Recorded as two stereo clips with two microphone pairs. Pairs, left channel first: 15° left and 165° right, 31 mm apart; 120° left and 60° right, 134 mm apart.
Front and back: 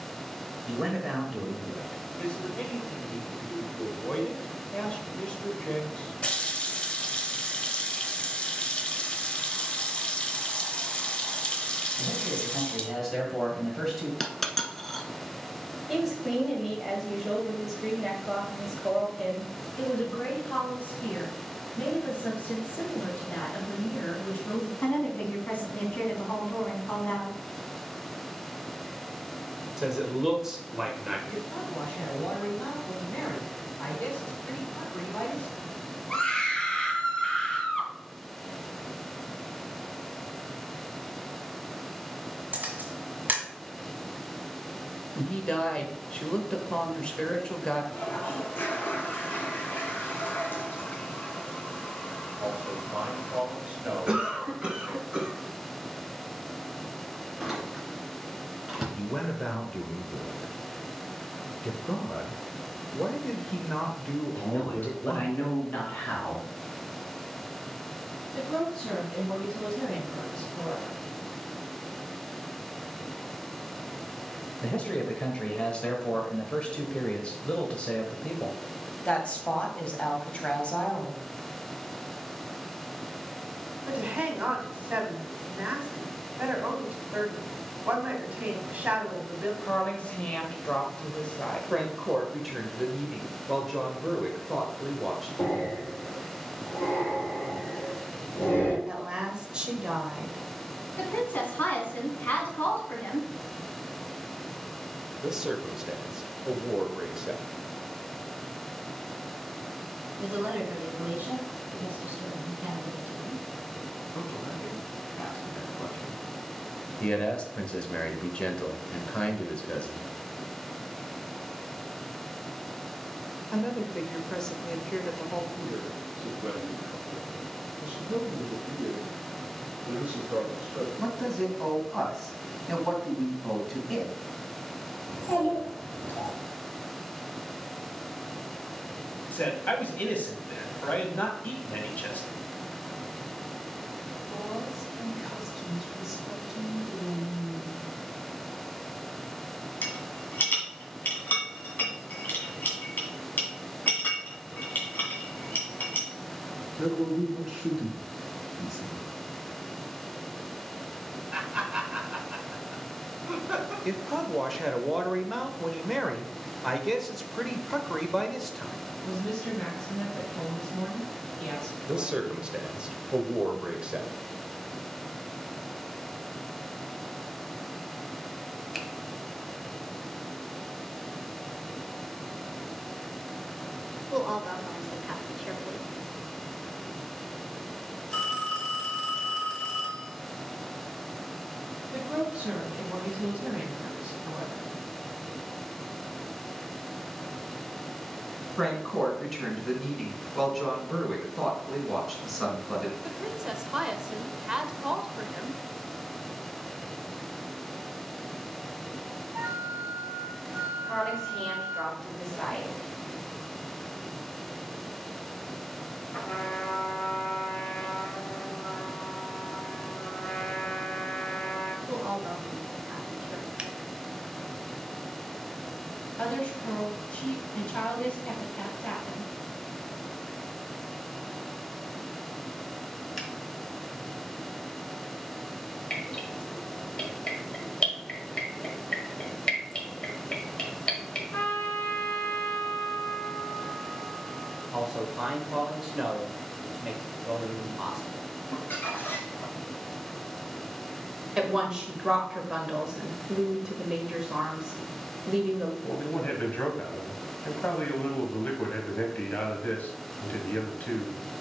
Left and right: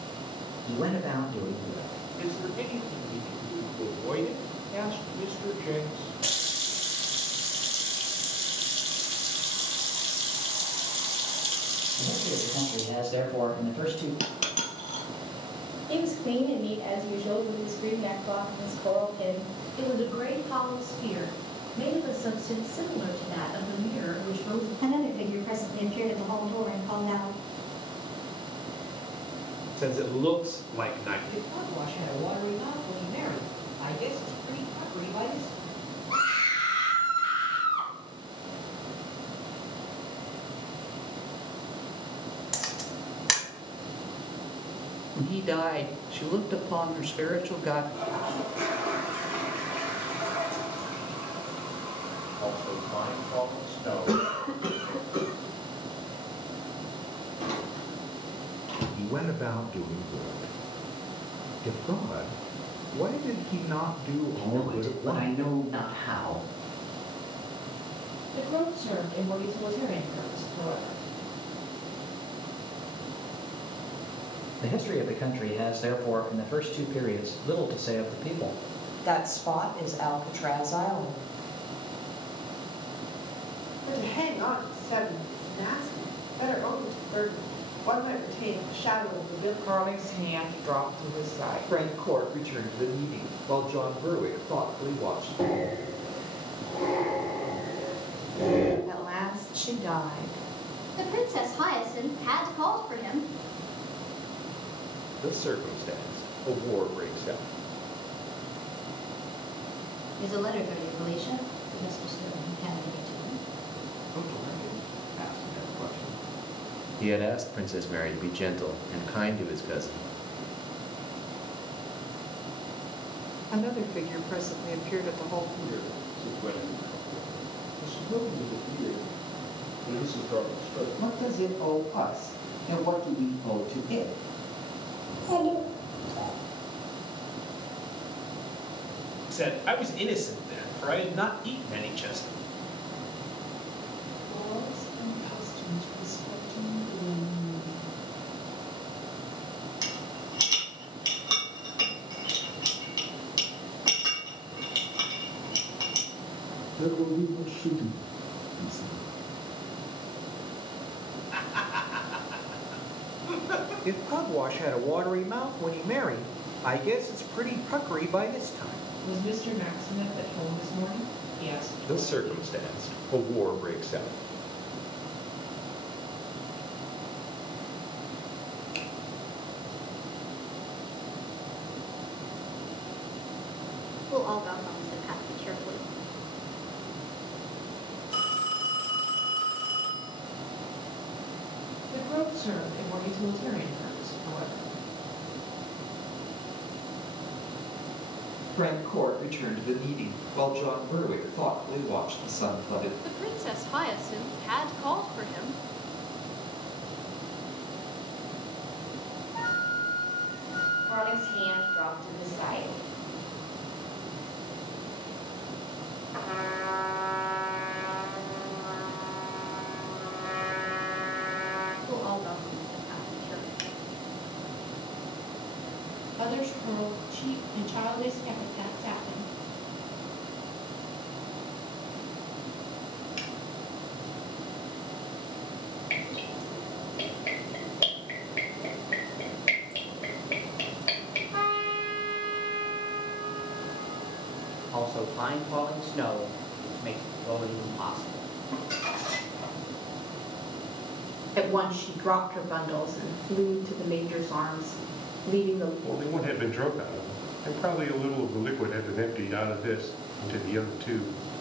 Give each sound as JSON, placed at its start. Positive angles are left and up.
{"t": 0.7, "sound": "a man speaking", "azimuth_deg": -95, "distance_m": 1.8}
{"t": 2.2, "sound": "a man speaking", "azimuth_deg": 15, "distance_m": 1.7}
{"t": 6.2, "sound": "a running tap", "azimuth_deg": -30, "distance_m": 1.0}
{"t": 12.0, "sound": "a man speaking", "azimuth_deg": -75, "distance_m": 1.9}
{"t": 14.2, "sound": "a dropped coin", "azimuth_deg": 90, "distance_m": 1.0}
{"t": 15.9, "sound": "a woman speaking", "azimuth_deg": -90, "distance_m": 2.0}
{"t": 19.8, "sound": "a woman speaking", "azimuth_deg": 30, "distance_m": 2.0}
{"t": 24.8, "sound": "a woman speaking", "azimuth_deg": -25, "distance_m": 3.0}
{"t": 29.8, "sound": "a man speaking", "azimuth_deg": -120, "distance_m": 1.1}
{"t": 31.3, "sound": "a man speaking", "azimuth_deg": -15, "distance_m": 3.0}
{"t": 36.1, "sound": "a scream", "azimuth_deg": 70, "distance_m": 1.9}
{"t": 42.5, "sound": "a camera shutter", "azimuth_deg": -145, "distance_m": 1.7}
{"t": 45.1, "sound": "a woman speaking", "azimuth_deg": 25, "distance_m": 1.0}
{"t": 47.9, "sound": "a toilet flushing", "azimuth_deg": 15, "distance_m": 2.0}
{"t": 52.4, "sound": "a man speaking", "azimuth_deg": 175, "distance_m": 2.0}
{"t": 54.1, "sound": "a cough", "azimuth_deg": -110, "distance_m": 3.5}
{"t": 57.4, "sound": "a door slam", "azimuth_deg": -90, "distance_m": 3.0}
{"t": 59.0, "sound": "a man speaking", "azimuth_deg": -25, "distance_m": 0.8}
{"t": 64.3, "sound": "a man speaking", "azimuth_deg": 0, "distance_m": 3.0}
{"t": 68.3, "sound": "a woman speaking", "azimuth_deg": -60, "distance_m": 2.0}
{"t": 74.6, "sound": "a man speaking", "azimuth_deg": 50, "distance_m": 1.3}
{"t": 79.0, "sound": "a woman speaking", "azimuth_deg": 55, "distance_m": 1.8}
{"t": 83.9, "sound": "a woman speaking", "azimuth_deg": 160, "distance_m": 1.9}
{"t": 89.6, "sound": "a woman speaking", "azimuth_deg": -10, "distance_m": 1.3}
{"t": 91.7, "sound": "a woman speaking", "azimuth_deg": -85, "distance_m": 1.1}
{"t": 95.4, "sound": "breathing", "azimuth_deg": 30, "distance_m": 3.5}
{"t": 98.9, "sound": "a woman speaking", "azimuth_deg": -135, "distance_m": 1.4}
{"t": 101.0, "sound": "a woman speaking", "azimuth_deg": 5, "distance_m": 2.5}
{"t": 105.2, "sound": "a man speaking", "azimuth_deg": -125, "distance_m": 0.9}
{"t": 110.2, "sound": "a woman speaking", "azimuth_deg": -150, "distance_m": 3.5}
{"t": 114.1, "sound": "a man speaking", "azimuth_deg": 10, "distance_m": 2.0}
{"t": 117.0, "sound": "a man speaking", "azimuth_deg": 30, "distance_m": 0.9}
{"t": 123.5, "sound": "a woman speaking", "azimuth_deg": 55, "distance_m": 0.9}
{"t": 125.6, "sound": "a man speaking", "azimuth_deg": -125, "distance_m": 3.0}
{"t": 131.0, "sound": "a man speaking", "azimuth_deg": 95, "distance_m": 2.0}
{"t": 135.1, "sound": "a child speaking", "azimuth_deg": -5, "distance_m": 3.0}
{"t": 139.3, "sound": "a man speaking", "azimuth_deg": 35, "distance_m": 1.9}
{"t": 144.2, "sound": "a woman speaking", "azimuth_deg": 120, "distance_m": 2.5}
{"t": 149.8, "sound": "a rattle", "azimuth_deg": 0, "distance_m": 2.0}
{"t": 156.8, "sound": "a man speaking", "azimuth_deg": -90, "distance_m": 4.0}
{"t": 161.3, "sound": "laughter", "azimuth_deg": -150, "distance_m": 1.4}
{"t": 163.8, "sound": "a man speaking", "azimuth_deg": -90, "distance_m": 0.8}
{"t": 169.0, "sound": "a woman speaking", "azimuth_deg": -65, "distance_m": 2.0}
{"t": 171.9, "sound": "a man speaking", "azimuth_deg": -165, "distance_m": 1.1}
{"t": 178.7, "sound": "a finger snap", "azimuth_deg": -80, "distance_m": 1.0}
{"t": 184.1, "sound": "a woman speaking", "azimuth_deg": -120, "distance_m": 1.0}
{"t": 188.1, "sound": "a phone ringing", "azimuth_deg": 75, "distance_m": 3.0}
{"t": 191.9, "sound": "a woman speaking", "azimuth_deg": -125, "distance_m": 3.0}
{"t": 198.6, "sound": "a woman speaking", "azimuth_deg": 100, "distance_m": 3.0}
{"t": 203.0, "sound": "a woman speaking", "azimuth_deg": -145, "distance_m": 0.9}
{"t": 209.3, "sound": "a flute", "azimuth_deg": -175, "distance_m": 0.8}
{"t": 210.8, "sound": "a woman speaking", "azimuth_deg": 90, "distance_m": 3.0}
{"t": 216.1, "sound": "a trumpet", "azimuth_deg": 20, "distance_m": 1.4}
{"t": 221.8, "sound": "a woman speaking", "azimuth_deg": -130, "distance_m": 3.5}
{"t": 223.6, "sound": "a finger snap", "azimuth_deg": 175, "distance_m": 0.8}
{"t": 226.2, "sound": "a woman speaking", "azimuth_deg": -30, "distance_m": 1.7}
{"t": 233.2, "sound": "a finger snap", "azimuth_deg": 100, "distance_m": 2.0}
{"t": 235.9, "sound": "dripping", "azimuth_deg": 60, "distance_m": 1.8}
{"t": 241.3, "sound": "a trumpet", "azimuth_deg": 0, "distance_m": 1.3}
{"t": 244.7, "sound": "a man speaking", "azimuth_deg": -130, "distance_m": 1.1}
{"t": 248.5, "sound": "crumpling", "azimuth_deg": 5, "distance_m": 3.0}
{"t": 251.4, "sound": "a woman speaking", "azimuth_deg": -115, "distance_m": 1.0}
{"t": 255.8, "sound": "a man speaking", "azimuth_deg": 40, "distance_m": 1.7}